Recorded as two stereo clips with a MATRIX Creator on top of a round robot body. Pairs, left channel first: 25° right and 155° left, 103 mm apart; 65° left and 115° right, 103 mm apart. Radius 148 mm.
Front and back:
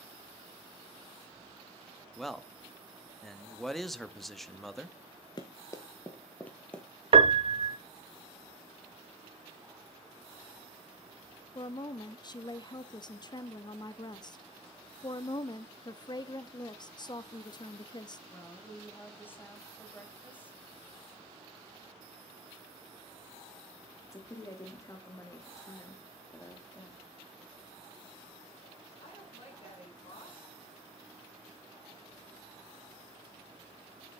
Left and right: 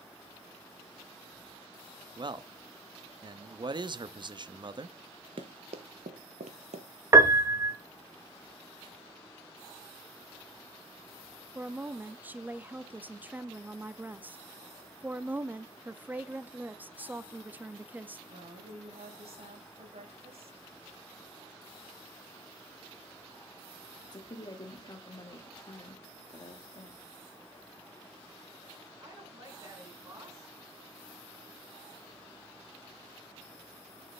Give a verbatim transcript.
Well, and what is her position, Mother? For a moment, she lay helpless and trembling on my breast. For a moment, her fragrant lips softly returned the kiss. Uh, we have this out for breakfast. It's a pity I didn't count the money at the time, but I spent. I don't like that, boss.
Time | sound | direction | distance
2.2 | a man speaking | 110° right | 1.0 m
5.4 | running footsteps | 70° right | 0.7 m
7.1 | a piano | 175° right | 1.0 m
11.6 | a woman speaking | 45° right | 0.8 m
18.3 | a woman speaking | 95° right | 3.5 m
24.0 | a woman speaking | 30° left | 1.9 m
29.0 | a woman speaking | 55° right | 7.5 m